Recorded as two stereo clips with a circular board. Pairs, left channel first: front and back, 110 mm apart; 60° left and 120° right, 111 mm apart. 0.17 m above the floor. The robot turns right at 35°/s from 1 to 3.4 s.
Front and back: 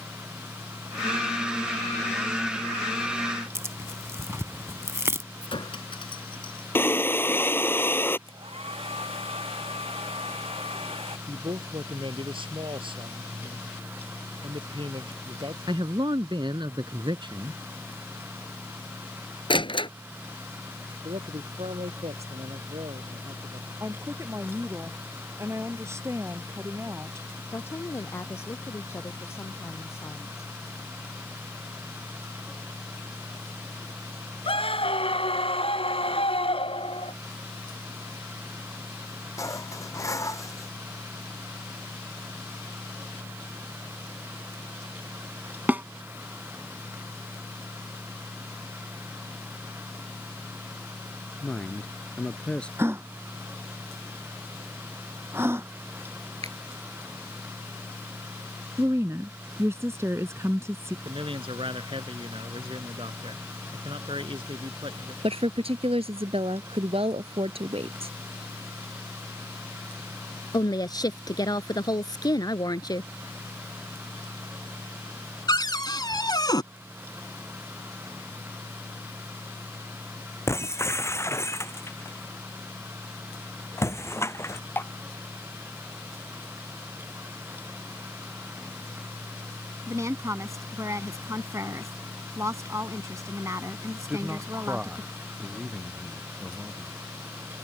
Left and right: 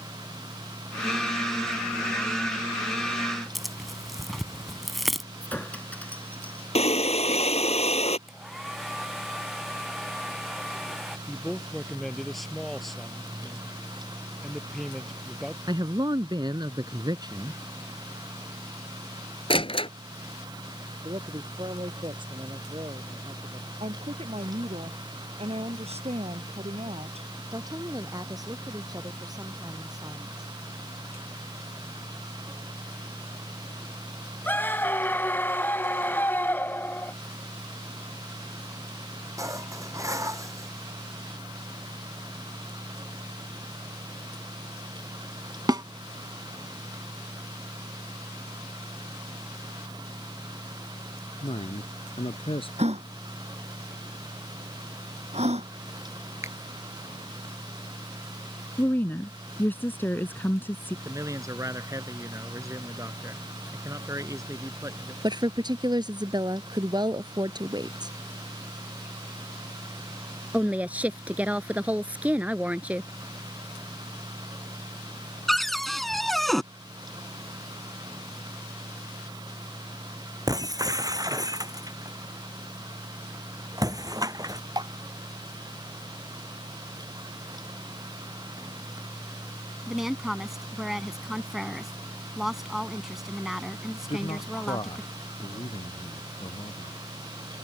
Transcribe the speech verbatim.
You both recommended a small sum and the payment without... I have long been of the conviction they have to be firmly fixed in an road. I'm quick at my needle, and I understand cutting out. D'Artagnan and Athos looked at each other for some time in silence. Mind, I'm a person. Lorena, your sister is come to see... The millions are rather heavy, you know, resumed the doctor. They cannot very easily be put into... But for particulars, Isabella could well afford to wait. Only a shift to get off with a whole skin, I warrant you. The man promised, whereat his confreres lost all interest in the matter, and the Spaniards were allowed to...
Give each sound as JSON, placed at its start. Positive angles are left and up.
{"t": 3.5, "sound": "tearing paper", "azimuth_deg": 150}
{"t": 5.4, "sound": "a clink", "azimuth_deg": -15}
{"t": 6.8, "sound": "breathing", "azimuth_deg": 70}
{"t": 8.3, "sound": "a hair dryer", "azimuth_deg": 150}
{"t": 11.3, "sound": "a man speaking", "azimuth_deg": 150}
{"t": 15.7, "sound": "a man speaking", "azimuth_deg": -155}
{"t": 19.5, "sound": "a door slam", "azimuth_deg": 30}
{"t": 21.0, "sound": "a man speaking", "azimuth_deg": -165}
{"t": 23.8, "sound": "a woman speaking", "azimuth_deg": -115}
{"t": 27.5, "sound": "a woman speaking", "azimuth_deg": -65}
{"t": 34.5, "sound": "a scream", "azimuth_deg": -10}
{"t": 39.4, "sound": "dishes clattering", "azimuth_deg": -60}
{"t": 45.7, "sound": "a snare drum", "azimuth_deg": -115}
{"t": 51.4, "sound": "a woman speaking", "azimuth_deg": 80}
{"t": 52.8, "sound": "a gasp", "azimuth_deg": -110}
{"t": 56.4, "sound": "a finger snap", "azimuth_deg": 180}
{"t": 58.8, "sound": "a woman speaking", "azimuth_deg": 125}
{"t": 61.0, "sound": "a man speaking", "azimuth_deg": -175}
{"t": 65.2, "sound": "a woman speaking", "azimuth_deg": -165}
{"t": 70.5, "sound": "a woman speaking", "azimuth_deg": -45}
{"t": 75.5, "sound": "a cupboard door", "azimuth_deg": -30}
{"t": 80.5, "sound": "breaking glass", "azimuth_deg": -65}
{"t": 84.8, "sound": "dripping", "azimuth_deg": -70}
{"t": 89.9, "sound": "a woman speaking", "azimuth_deg": 155}
{"t": 94.0, "sound": "a man speaking", "azimuth_deg": 100}